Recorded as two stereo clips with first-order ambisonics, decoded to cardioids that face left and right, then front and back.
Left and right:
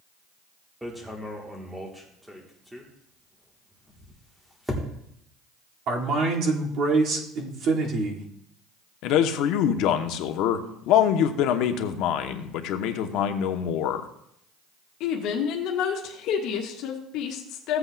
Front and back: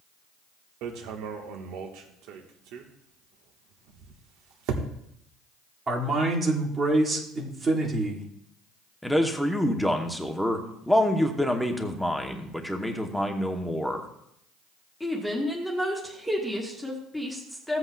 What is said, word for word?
Sledgehammer on mulch, take two. Our minds embrace infinity. And as for you, John Silver, long you've been a mate of mine, but you're mate of mine no more. Even in the most hideous of beasts there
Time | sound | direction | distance
0.8 | hammering | 175° right | 1.3 m
5.9 | a man speaking | 115° right | 1.8 m
9.0 | a man speaking | 90° left | 0.9 m
15.0 | a woman speaking | 90° left | 1.3 m